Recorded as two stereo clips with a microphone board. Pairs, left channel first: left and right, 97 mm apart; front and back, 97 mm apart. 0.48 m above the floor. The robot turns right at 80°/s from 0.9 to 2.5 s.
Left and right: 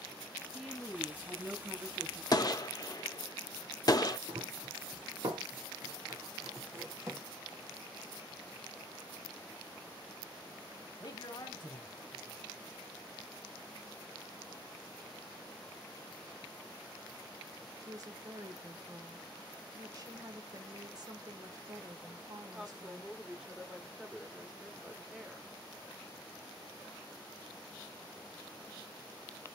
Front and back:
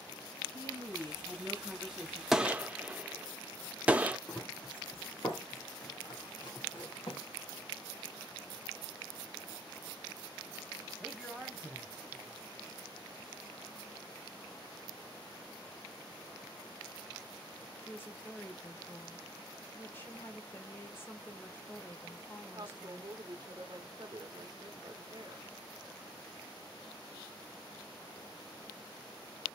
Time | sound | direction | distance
0.5 | a woman speaking | 175° right | 2 m
2.3 | a gunshot | 95° left | 0.6 m
4.3 | running footsteps | 80° right | 1.8 m
11.0 | a man speaking | 95° left | 1.2 m
17.8 | a woman speaking | 60° right | 1.5 m
22.5 | a woman speaking | 170° right | 1.1 m